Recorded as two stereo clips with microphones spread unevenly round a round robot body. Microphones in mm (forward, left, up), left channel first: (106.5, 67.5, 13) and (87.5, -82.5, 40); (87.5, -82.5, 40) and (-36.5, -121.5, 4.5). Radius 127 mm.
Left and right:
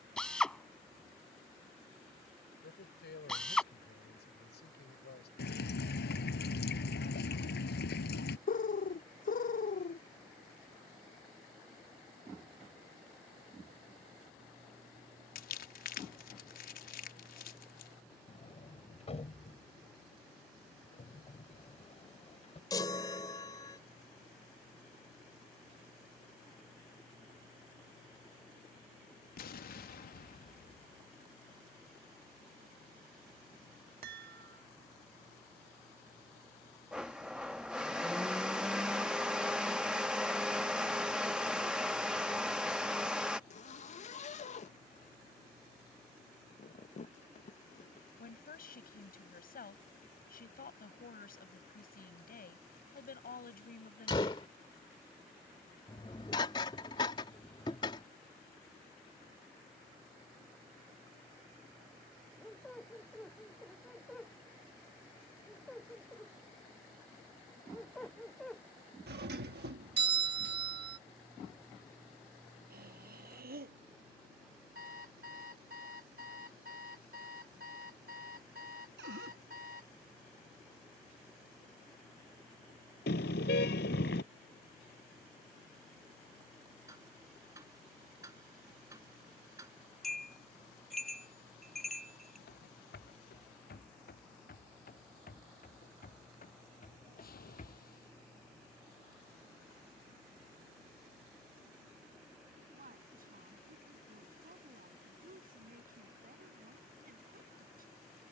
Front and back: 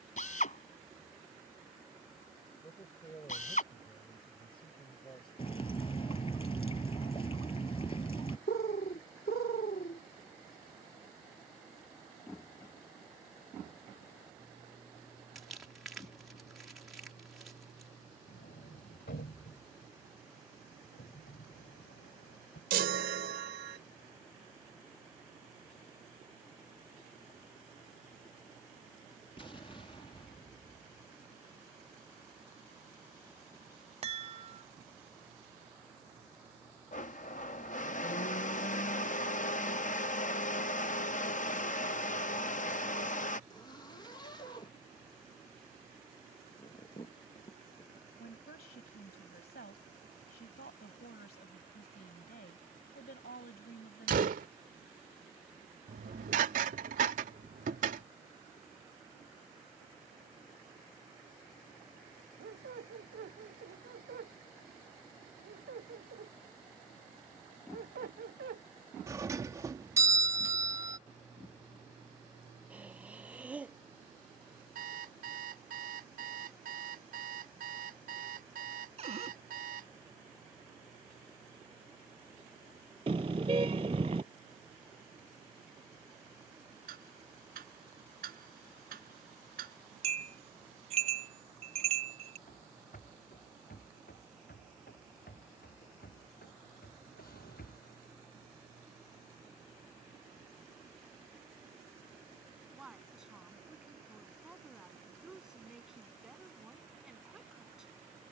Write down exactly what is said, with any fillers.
When first she came to herself, she thought the horrors of the preceding day had been all a dream of the night. Why, Tom, we could pull the feather out of the goose and make you better one, and quicker, too.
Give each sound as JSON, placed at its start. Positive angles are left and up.
{"t": 0.2, "sound": "a drill", "azimuth_deg": -5}
{"t": 2.6, "sound": "a man speaking", "azimuth_deg": 90}
{"t": 5.4, "sound": "dripping", "azimuth_deg": 80}
{"t": 8.5, "sound": "a bird", "azimuth_deg": 60}
{"t": 15.3, "sound": "crumpling", "azimuth_deg": 110}
{"t": 18.3, "sound": "a sliding door", "azimuth_deg": 35}
{"t": 22.7, "sound": "a chime", "azimuth_deg": 160}
{"t": 29.4, "sound": "an explosion", "azimuth_deg": 90}
{"t": 34.0, "sound": "a chime", "azimuth_deg": -115}
{"t": 36.9, "sound": "a blender", "azimuth_deg": -10}
{"t": 43.5, "sound": "a zipper", "azimuth_deg": 90}
{"t": 48.2, "sound": "a woman speaking", "azimuth_deg": 60}
{"t": 54.1, "sound": "a gunshot", "azimuth_deg": 155}
{"t": 55.9, "sound": "dishes clattering", "azimuth_deg": 155}
{"t": 62.4, "sound": "a squeak", "azimuth_deg": 175}
{"t": 69.1, "sound": "a doorbell", "azimuth_deg": -100}
{"t": 72.7, "sound": "breathing", "azimuth_deg": -80}
{"t": 74.8, "sound": "an alarm clock", "azimuth_deg": -155}
{"t": 79.0, "sound": "a cupboard door", "azimuth_deg": -125}
{"t": 83.1, "sound": "a car horn", "azimuth_deg": 125}
{"t": 86.9, "sound": "ticking", "azimuth_deg": -175}
{"t": 90.0, "sound": "a bell", "azimuth_deg": -165}
{"t": 92.5, "sound": "running footsteps", "azimuth_deg": 75}
{"t": 97.0, "sound": "a whoosh", "azimuth_deg": 65}
{"t": 102.7, "sound": "a woman speaking", "azimuth_deg": -75}